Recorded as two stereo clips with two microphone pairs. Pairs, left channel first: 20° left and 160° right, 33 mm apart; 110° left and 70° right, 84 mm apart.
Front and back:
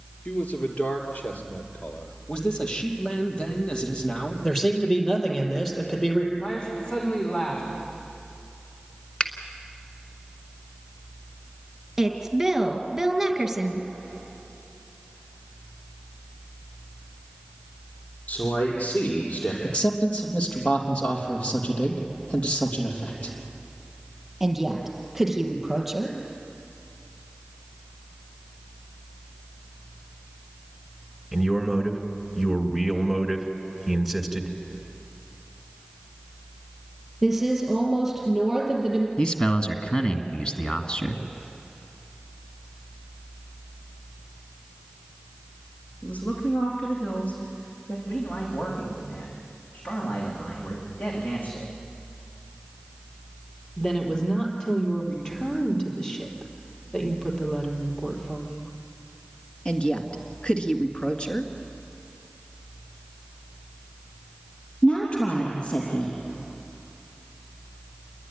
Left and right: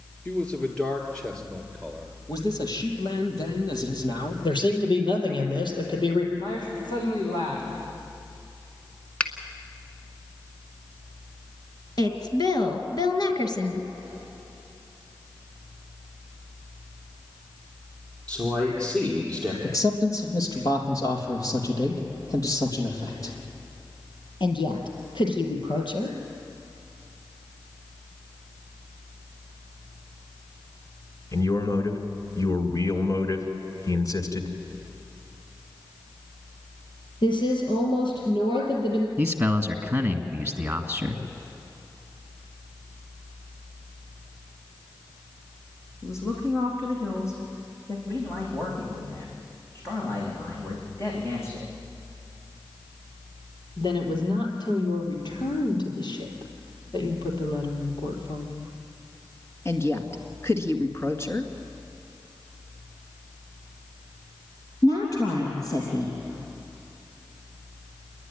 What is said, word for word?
He was of a dark chestnut color. Was this a sheep land then, as it is now? There seemed to be nothing in this that could be re- I suddenly laughed. It's Bill, Bill Neckerson. So I see, Stephen. Acceptance of Mister Barton's offer of such a date, and to such an effect. And yet, could he reproach her? And your motive, your real motive, he insisted. This is almost north of the... These fellows are cunning, mused the officer. He was looking off to the hills. That we like working with them. Starlight and I were dead against it. Then it was not till your return to the ship that you put the letter in the portfolio. And yet, could he reproach her? Now try, said he.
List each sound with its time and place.
0.2 s a man speaking: 40° left, 3 m; by 2.1 s 25° left, 4 m
2.3 s a man speaking: 75° left, 3.5 m
4.4 s a man speaking: 95° left, 4.5 m
6.4 s a man speaking: 80° left, 8.5 m
9.2 s a finger snap: 45° left, 1.6 m
12.0 s a woman speaking: 120° left, 2.5 m
18.3 s a man speaking: 35° left, 4 m
19.6 s a man speaking: 65° left, 4.5 m
24.4 s a woman speaking: 115° left, 4 m
31.3 s a man speaking: 110° left, 2 m
37.2 s a woman speaking: 115° left, 4 m
39.2 s a man speaking: 15° right, 2 m
46.0 s a woman speaking: 55° left, 8 m
48.1 s a man speaking: 50° left, 9 m
53.8 s a woman speaking: 90° left, 4 m
59.6 s a woman speaking: 65° left, 2 m
64.8 s a woman speaking: 70° left, 3.5 m